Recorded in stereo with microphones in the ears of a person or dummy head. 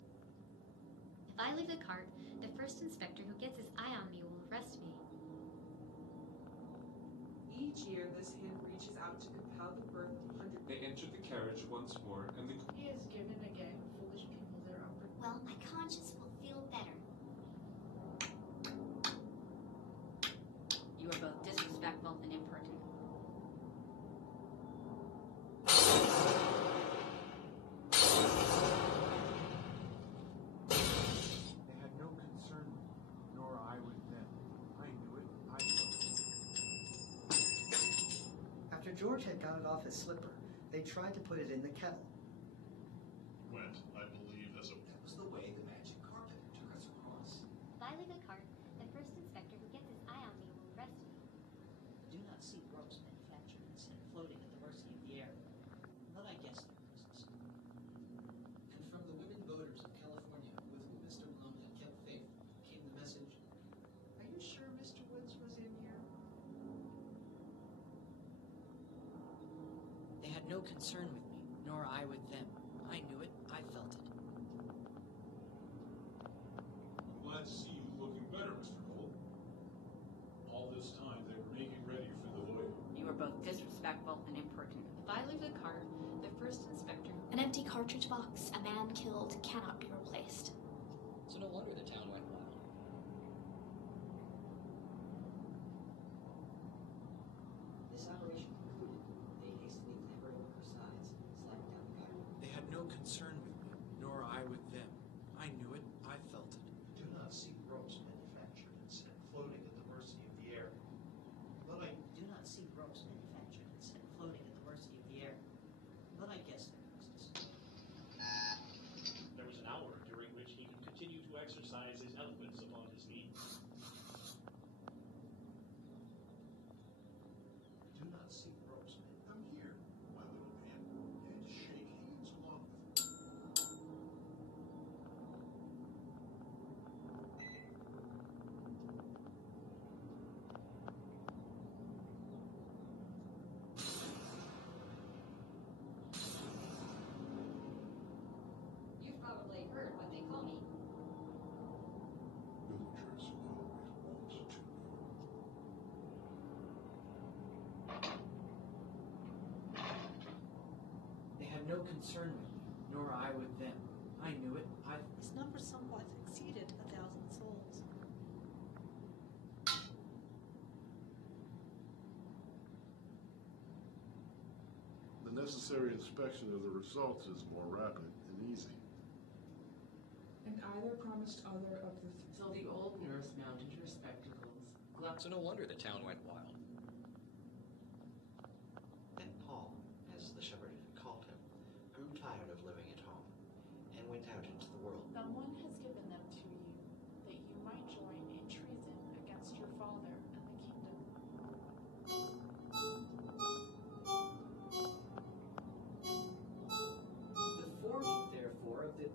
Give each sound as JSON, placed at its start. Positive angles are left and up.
{"t": 1.3, "sound": "a woman speaking", "side_deg": -55, "distance_m": 0.5}
{"t": 7.5, "sound": "a woman speaking", "side_deg": -75, "distance_m": 2.0}
{"t": 10.7, "sound": "a man speaking", "side_deg": -25, "distance_m": 1.7}
{"t": 12.7, "sound": "a woman speaking", "side_deg": -85, "distance_m": 4.0}
{"t": 15.2, "sound": "a woman speaking", "side_deg": 75, "distance_m": 2.5}
{"t": 18.2, "sound": "a clap", "side_deg": -50, "distance_m": 2.5}
{"t": 21.0, "sound": "a woman speaking", "side_deg": 55, "distance_m": 0.9}
{"t": 25.7, "sound": "an explosion", "side_deg": 80, "distance_m": 3.0}
{"t": 31.7, "sound": "a man speaking", "side_deg": -15, "distance_m": 0.6}
{"t": 35.6, "sound": "a bell", "side_deg": 65, "distance_m": 0.5}
{"t": 38.7, "sound": "a man speaking", "side_deg": -50, "distance_m": 0.8}
{"t": 43.4, "sound": "a man speaking", "side_deg": 65, "distance_m": 3.0}
{"t": 44.9, "sound": "a man speaking", "side_deg": -80, "distance_m": 4.0}
{"t": 47.7, "sound": "a woman speaking", "side_deg": 15, "distance_m": 1.0}
{"t": 52.0, "sound": "a man speaking", "side_deg": -25, "distance_m": 0.8}
{"t": 58.7, "sound": "a man speaking", "side_deg": -75, "distance_m": 3.0}
{"t": 64.2, "sound": "a woman speaking", "side_deg": -70, "distance_m": 1.3}
{"t": 70.2, "sound": "a man speaking", "side_deg": 30, "distance_m": 0.6}
{"t": 77.1, "sound": "a man speaking", "side_deg": -55, "distance_m": 2.5}
{"t": 80.5, "sound": "a man speaking", "side_deg": -75, "distance_m": 3.0}
{"t": 83.0, "sound": "a woman speaking", "side_deg": 45, "distance_m": 1.0}
{"t": 85.0, "sound": "a woman speaking", "side_deg": 85, "distance_m": 1.4}
{"t": 87.3, "sound": "a woman speaking", "side_deg": 65, "distance_m": 1.2}
{"t": 91.3, "sound": "a man speaking", "side_deg": -30, "distance_m": 0.6}
{"t": 97.9, "sound": "a man speaking", "side_deg": -65, "distance_m": 3.5}
{"t": 102.4, "sound": "a man speaking", "side_deg": 40, "distance_m": 0.9}
{"t": 106.8, "sound": "a man speaking", "side_deg": -65, "distance_m": 4.0}
{"t": 112.0, "sound": "a man speaking", "side_deg": 65, "distance_m": 3.0}
{"t": 117.3, "sound": "an alarm", "side_deg": -35, "distance_m": 1.1}
{"t": 119.4, "sound": "a man speaking", "side_deg": -20, "distance_m": 1.1}
{"t": 123.3, "sound": "writing", "side_deg": -60, "distance_m": 4.0}
{"t": 127.8, "sound": "a man speaking", "side_deg": -80, "distance_m": 3.5}
{"t": 129.3, "sound": "a man speaking", "side_deg": -85, "distance_m": 3.5}
{"t": 133.0, "sound": "a bell", "side_deg": 65, "distance_m": 3.5}
{"t": 137.4, "sound": "a microwave", "side_deg": -80, "distance_m": 4.5}
{"t": 143.8, "sound": "an explosion", "side_deg": -80, "distance_m": 1.2}
{"t": 149.0, "sound": "a woman speaking", "side_deg": -80, "distance_m": 4.0}
{"t": 152.7, "sound": "a man speaking", "side_deg": -50, "distance_m": 1.3}
{"t": 157.9, "sound": "a drawer", "side_deg": -5, "distance_m": 1.3}
{"t": 161.4, "sound": "a man speaking", "side_deg": -30, "distance_m": 0.8}
{"t": 165.2, "sound": "a woman speaking", "side_deg": 60, "distance_m": 0.8}
{"t": 169.7, "sound": "dishes clattering", "side_deg": -65, "distance_m": 0.5}
{"t": 175.2, "sound": "a man speaking", "side_deg": -65, "distance_m": 0.7}
{"t": 180.4, "sound": "a woman speaking", "side_deg": -50, "distance_m": 0.7}
{"t": 182.3, "sound": "a woman speaking", "side_deg": -55, "distance_m": 3.5}
{"t": 185.2, "sound": "a man speaking", "side_deg": 50, "distance_m": 0.7}
{"t": 189.1, "sound": "a man speaking", "side_deg": -10, "distance_m": 1.8}
{"t": 195.1, "sound": "a woman speaking", "side_deg": 55, "distance_m": 1.6}
{"t": 202.1, "sound": "a ringtone", "side_deg": -80, "distance_m": 3.5}
{"t": 207.6, "sound": "a man speaking", "side_deg": -80, "distance_m": 2.5}